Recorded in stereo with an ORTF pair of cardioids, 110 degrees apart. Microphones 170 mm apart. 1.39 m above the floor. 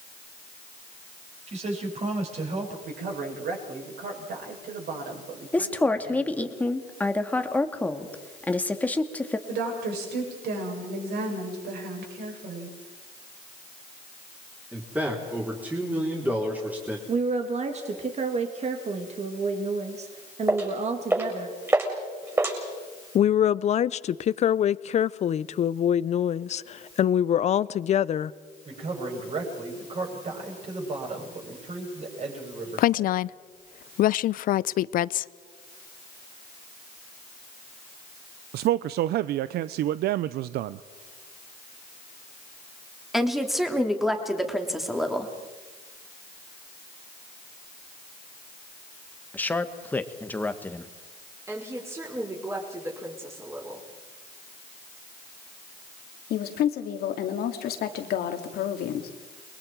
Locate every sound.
1.5 s a man speaking: 40° right, 6.5 m
2.9 s a man speaking: 65° right, 7.5 m
5.5 s a woman speaking: 10° left, 2 m
9.5 s a woman speaking: 70° right, 7.5 m
14.7 s a man speaking: 10° right, 4.5 m
17.1 s a woman speaking: 40° right, 2.5 m
20.5 s footsteps: 15° right, 7 m
23.1 s a woman speaking: 40° left, 0.6 m
28.6 s a man speaking: 40° right, 8 m
32.8 s a woman speaking: 60° left, 0.5 m
38.5 s a man speaking: 70° right, 0.5 m
43.1 s a woman speaking: straight ahead, 3 m
49.3 s a man speaking: 10° left, 1.5 m
51.5 s a woman speaking: 15° right, 5 m
56.3 s a woman speaking: 65° left, 2.5 m